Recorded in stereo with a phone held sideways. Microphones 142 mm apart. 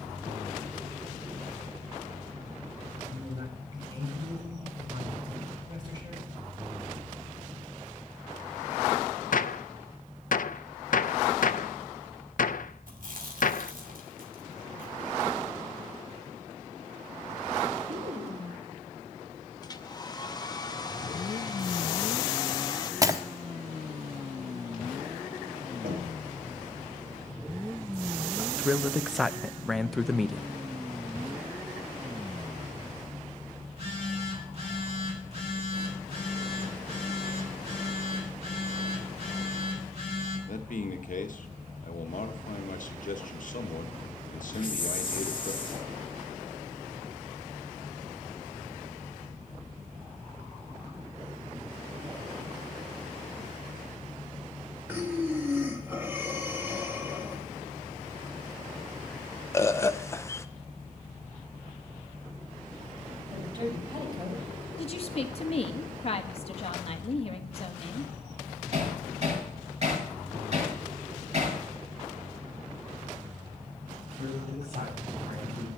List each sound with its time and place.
3.0 s a man speaking: 30° right (ahead or behind), 4.5 m
9.3 s a gunshot: 70° left (ahead or behind), 0.5 m
12.9 s chewing: 75° right (ahead or behind), 2.5 m
19.6 s a hair dryer: 30° left (ahead or behind), 0.7 m
23.0 s breaking glass: 25° right (ahead or behind), 0.9 m
25.8 s knocking: 80° right, 3.5 m
28.4 s a man speaking: centre (ahead or behind), 0.5 m
33.6 s a phone buzzing: 45° right (ahead or behind), 5 m
40.5 s a man speaking: 65° left (ahead or behind), 1.2 m
44.5 s a hiss: 35° left (ahead or behind), 2.0 m
54.9 s breathing: 15° right (ahead or behind), 1.9 m
59.5 s a bird: 20° left (ahead or behind), 0.5 m
63.3 s a woman speaking: 35° right (ahead or behind), 4.5 m
64.8 s a woman speaking: 45° left (ahead or behind), 1.2 m
68.7 s hammering: 50° right (ahead or behind), 8 m
73.9 s a man speaking: 50° right (ahead or behind), 8.5 m